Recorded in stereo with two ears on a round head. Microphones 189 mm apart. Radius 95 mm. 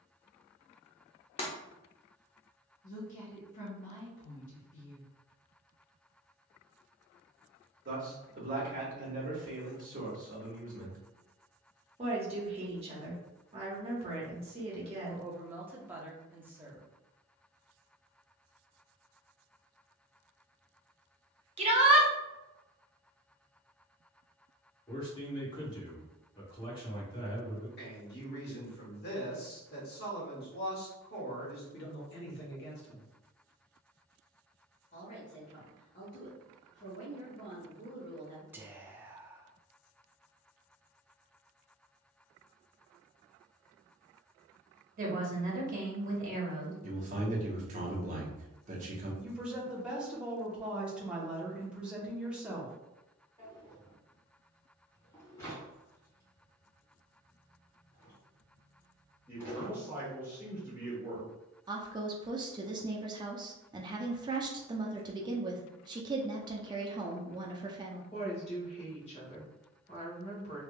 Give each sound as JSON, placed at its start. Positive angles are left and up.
{"t": 1.4, "sound": "breaking glass", "side_deg": 30, "distance_m": 0.8}
{"t": 2.8, "sound": "a woman speaking", "side_deg": 40, "distance_m": 1.0}
{"t": 7.8, "sound": "a man speaking", "side_deg": -40, "distance_m": 1.4}
{"t": 12.0, "sound": "a woman speaking", "side_deg": -30, "distance_m": 1.2}
{"t": 15.1, "sound": "a woman speaking", "side_deg": -10, "distance_m": 0.9}
{"t": 21.6, "sound": "a shout", "side_deg": -30, "distance_m": 0.9}
{"t": 24.9, "sound": "a man speaking", "side_deg": 20, "distance_m": 1.7}
{"t": 27.8, "sound": "a man speaking", "side_deg": 50, "distance_m": 1.8}
{"t": 31.7, "sound": "a man speaking", "side_deg": 55, "distance_m": 1.3}
{"t": 34.9, "sound": "a woman speaking", "side_deg": 40, "distance_m": 1.9}
{"t": 38.5, "sound": "whispering", "side_deg": -10, "distance_m": 0.6}
{"t": 45.0, "sound": "a woman speaking", "side_deg": -40, "distance_m": 1.1}
{"t": 46.8, "sound": "a man speaking", "side_deg": -35, "distance_m": 1.1}
{"t": 49.2, "sound": "a woman speaking", "side_deg": -5, "distance_m": 1.0}
{"t": 53.4, "sound": "a drawer", "side_deg": 10, "distance_m": 2.0}
{"t": 59.3, "sound": "a man speaking", "side_deg": -10, "distance_m": 1.9}
{"t": 61.7, "sound": "a woman speaking", "side_deg": -20, "distance_m": 0.6}
{"t": 68.1, "sound": "a woman speaking", "side_deg": 30, "distance_m": 1.7}